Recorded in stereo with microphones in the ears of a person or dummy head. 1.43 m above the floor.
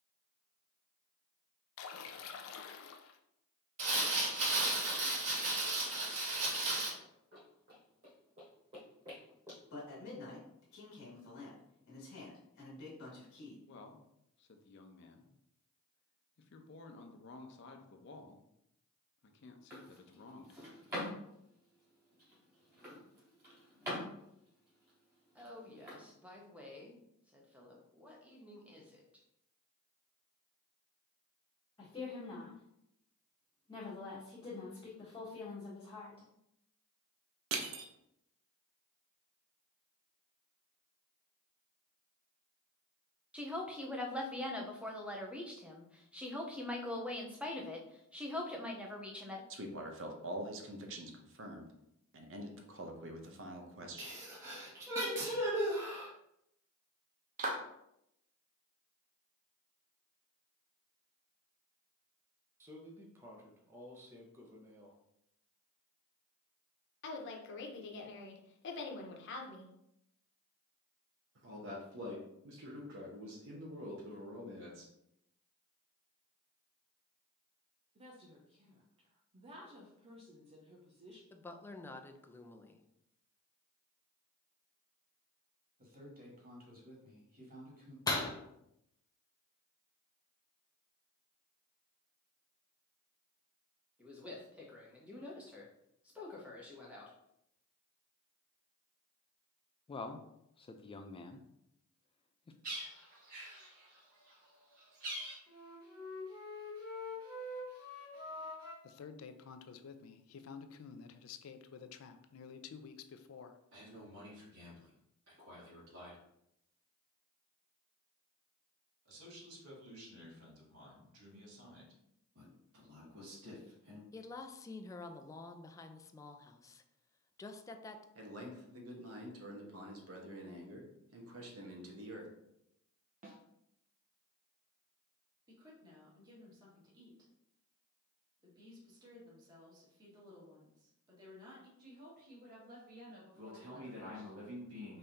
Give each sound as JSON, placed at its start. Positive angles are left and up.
{"t": 1.8, "sound": "a splash", "side_deg": 80, "distance_m": 0.5}
{"t": 3.8, "sound": "crumpling", "side_deg": -40, "distance_m": 2.0}
{"t": 7.0, "sound": "running footsteps", "side_deg": -50, "distance_m": 2.5}
{"t": 9.7, "sound": "a man speaking", "side_deg": 65, "distance_m": 2.0}
{"t": 13.7, "sound": "a man speaking", "side_deg": 60, "distance_m": 0.8}
{"t": 19.7, "sound": "a drawer", "side_deg": -15, "distance_m": 2.5}
{"t": 25.4, "sound": "a woman speaking", "side_deg": -10, "distance_m": 1.2}
{"t": 31.8, "sound": "a woman speaking", "side_deg": 25, "distance_m": 1.7}
{"t": 37.5, "sound": "crushing", "side_deg": -70, "distance_m": 0.7}
{"t": 43.3, "sound": "a woman speaking", "side_deg": -5, "distance_m": 0.7}
{"t": 49.5, "sound": "a man speaking", "side_deg": -65, "distance_m": 0.7}
{"t": 54.0, "sound": "a sneeze", "side_deg": -15, "distance_m": 1.2}
{"t": 57.4, "sound": "a clap", "side_deg": -40, "distance_m": 0.7}
{"t": 62.6, "sound": "a man speaking", "side_deg": -10, "distance_m": 0.9}
{"t": 67.0, "sound": "a woman speaking", "side_deg": 60, "distance_m": 1.1}
{"t": 71.3, "sound": "a man speaking", "side_deg": -65, "distance_m": 0.9}
{"t": 78.0, "sound": "a woman speaking", "side_deg": -30, "distance_m": 0.5}
{"t": 81.3, "sound": "a woman speaking", "side_deg": 10, "distance_m": 0.5}
{"t": 85.8, "sound": "a man speaking", "side_deg": -45, "distance_m": 1.7}
{"t": 88.1, "sound": "a door slam", "side_deg": 20, "distance_m": 0.7}
{"t": 94.0, "sound": "a man speaking", "side_deg": -5, "distance_m": 1.5}
{"t": 99.9, "sound": "a man speaking", "side_deg": 25, "distance_m": 0.5}
{"t": 102.6, "sound": "a bird", "side_deg": -45, "distance_m": 2.5}
{"t": 105.5, "sound": "a flute", "side_deg": -20, "distance_m": 1.9}
{"t": 108.8, "sound": "a man speaking", "side_deg": 70, "distance_m": 0.6}
{"t": 113.7, "sound": "a man speaking", "side_deg": -70, "distance_m": 2.5}
{"t": 119.0, "sound": "a man speaking", "side_deg": -75, "distance_m": 2.5}
{"t": 122.3, "sound": "a man speaking", "side_deg": -60, "distance_m": 1.9}
{"t": 124.1, "sound": "a woman speaking", "side_deg": 15, "distance_m": 0.5}
{"t": 128.2, "sound": "a man speaking", "side_deg": -70, "distance_m": 1.1}
{"t": 133.2, "sound": "a snare drum", "side_deg": -40, "distance_m": 0.9}
{"t": 135.5, "sound": "a woman speaking", "side_deg": -20, "distance_m": 1.8}
{"t": 141.8, "sound": "a woman speaking", "side_deg": -50, "distance_m": 1.4}
{"t": 143.3, "sound": "a man speaking", "side_deg": -75, "distance_m": 1.5}